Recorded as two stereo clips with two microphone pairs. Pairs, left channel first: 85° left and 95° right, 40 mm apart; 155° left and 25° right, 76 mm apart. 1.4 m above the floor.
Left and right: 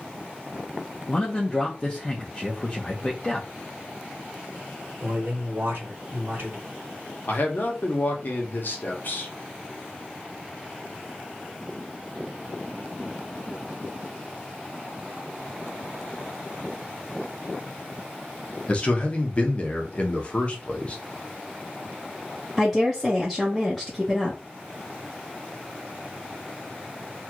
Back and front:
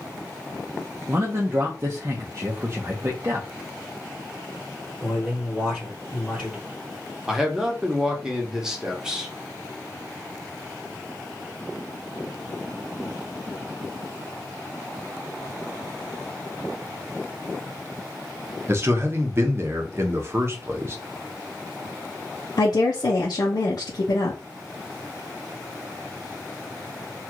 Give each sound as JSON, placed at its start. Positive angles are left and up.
{"t": 1.1, "sound": "a man speaking", "azimuth_deg": 20, "distance_m": 0.7}
{"t": 5.0, "sound": "a man speaking", "azimuth_deg": -110, "distance_m": 1.3}
{"t": 7.3, "sound": "a man speaking", "azimuth_deg": 60, "distance_m": 0.9}
{"t": 18.7, "sound": "a man speaking", "azimuth_deg": 30, "distance_m": 0.8}
{"t": 22.6, "sound": "a woman speaking", "azimuth_deg": 175, "distance_m": 0.7}